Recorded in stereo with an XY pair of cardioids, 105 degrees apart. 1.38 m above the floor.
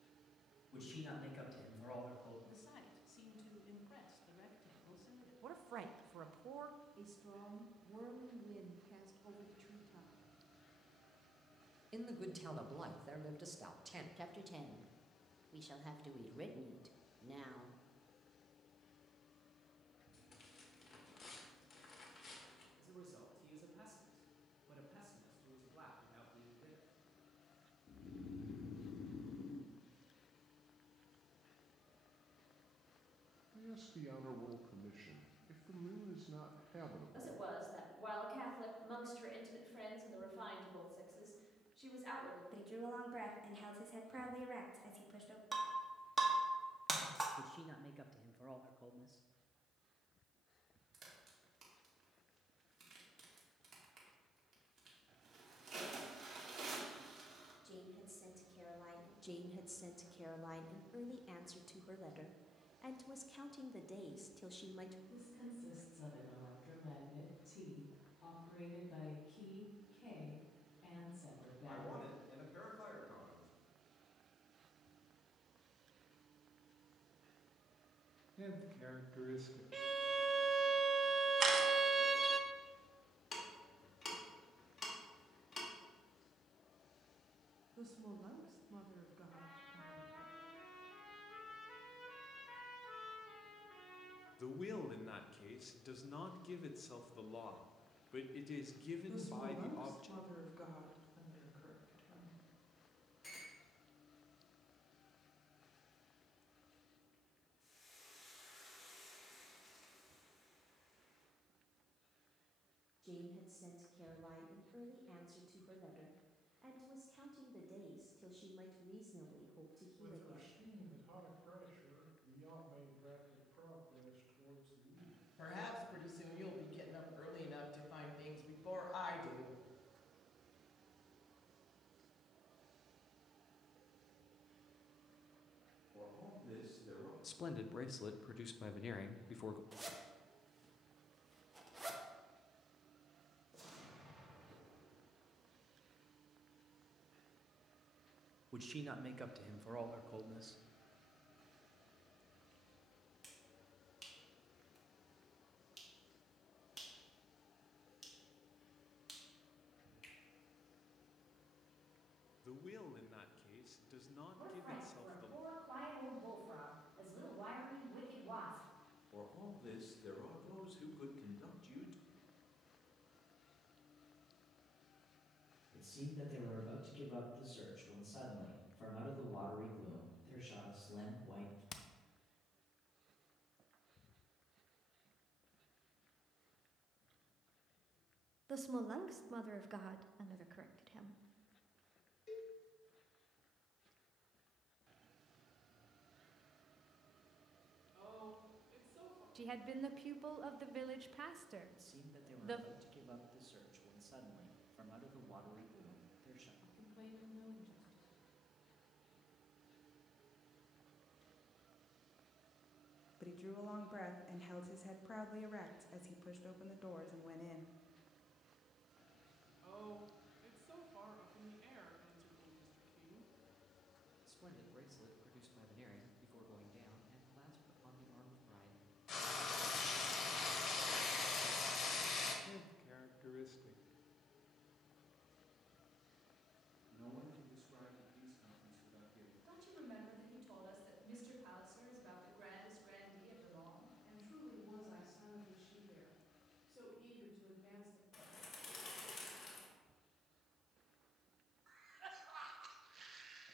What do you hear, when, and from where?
0.7 s a man speaking: 40° left, 3.5 m
2.4 s a woman speaking: 60° left, 1.4 m
5.4 s a woman speaking: 70° right, 0.7 m
7.0 s a woman speaking: 45° right, 1.3 m
11.9 s a man speaking: 20° right, 1.0 m
14.2 s a woman speaking: 10° right, 0.9 m
20.1 s tearing paper: 35° left, 1.6 m
22.8 s a man speaking: 40° right, 1.4 m
27.9 s snoring: 55° left, 0.7 m
33.5 s a man speaking: 35° right, 0.7 m
37.1 s a woman speaking: 5° right, 3 m
42.5 s a woman speaking: 20° right, 2.0 m
45.5 s breaking glass: 20° right, 1.5 m
47.4 s a man speaking: 5° right, 0.6 m
50.9 s a crack: 45° right, 2.5 m
57.6 s a woman speaking: 10° left, 2 m
59.2 s a woman speaking: 15° left, 0.9 m
65.1 s a woman speaking: 45° left, 3 m
71.7 s a man speaking: 30° left, 3 m
78.4 s a man speaking: 30° right, 1.6 m
79.7 s a violin: 25° right, 0.6 m
81.4 s a camera shutter: 55° right, 1.2 m
83.3 s ticking: 30° left, 2 m
87.8 s a woman speaking: 40° right, 1.0 m
89.3 s a trumpet: 15° left, 2.5 m
94.4 s a man speaking: 40° left, 0.8 m
99.1 s a woman speaking: 10° left, 2 m
103.2 s a clink: 25° left, 3.5 m
107.6 s frying: 30° left, 2.5 m
113.0 s a woman speaking: 15° right, 1.1 m
120.0 s a man speaking: 40° right, 3 m
125.4 s a woman speaking: 50° left, 2 m
135.9 s a man speaking: straight ahead, 2.5 m
137.2 s a man speaking: 50° left, 0.7 m
139.7 s a zipper: 15° right, 1.1 m
143.5 s an explosion: 20° right, 1.8 m
148.5 s a man speaking: 25° right, 0.8 m
153.2 s a finger snap: 10° right, 1.7 m
160.0 s a finger snap: 50° left, 2 m
162.4 s a man speaking: 45° left, 0.6 m
164.4 s a woman speaking: 45° right, 3.5 m
169.1 s a man speaking: 40° left, 1.5 m
175.7 s a man speaking: 45° left, 3.5 m
181.7 s hammering: 65° left, 0.6 m
188.5 s a woman speaking: 35° right, 0.7 m
192.3 s a cowbell: 40° left, 2 m
197.9 s a woman speaking: 50° right, 3.5 m
199.3 s a woman speaking: 40° right, 0.6 m
201.7 s a man speaking: 45° right, 1.2 m
206.6 s a woman speaking: 50° left, 0.9 m
213.2 s a woman speaking: 25° left, 0.7 m
219.6 s a woman speaking: 45° right, 1.4 m
224.3 s a man speaking: 5° right, 1.5 m
229.1 s frying: 55° left, 1.2 m
232.4 s a man speaking: 50° left, 0.8 m
236.9 s a man speaking: 40° right, 1.4 m
239.4 s a woman speaking: 60° right, 3 m
244.0 s a woman speaking: 25° left, 3 m
248.1 s a bird: 40° left, 2 m
251.7 s a cough: 40° right, 1.5 m